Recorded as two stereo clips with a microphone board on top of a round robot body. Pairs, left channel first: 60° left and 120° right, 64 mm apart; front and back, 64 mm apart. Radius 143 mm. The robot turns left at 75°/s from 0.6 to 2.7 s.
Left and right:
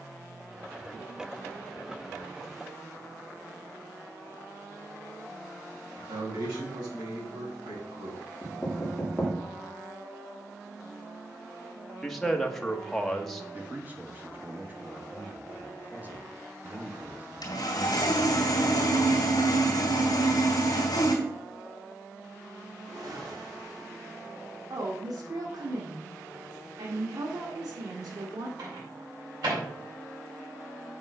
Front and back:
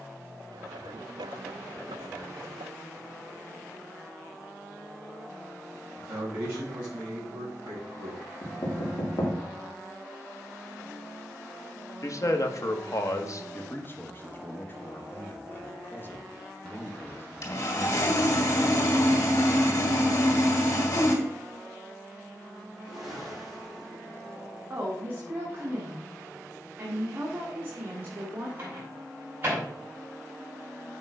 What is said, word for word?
Foundation was made with great will. She said after a pause. If resources were much more abundant than at present, many villages would still be uninhabited. Oh, Miss Grail, come in. And he held out his hand to the one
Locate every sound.
6.0 s a man speaking: 115° right, 5 m
8.4 s knocking: 20° right, 2.5 m
12.0 s a man speaking: 25° right, 1.4 m
13.5 s a man speaking: 55° right, 1.5 m
17.4 s sawing: 30° left, 2 m
22.8 s a whoosh: 95° right, 3.5 m
24.7 s a woman speaking: 120° right, 1.9 m
28.6 s a microwave: 120° right, 5 m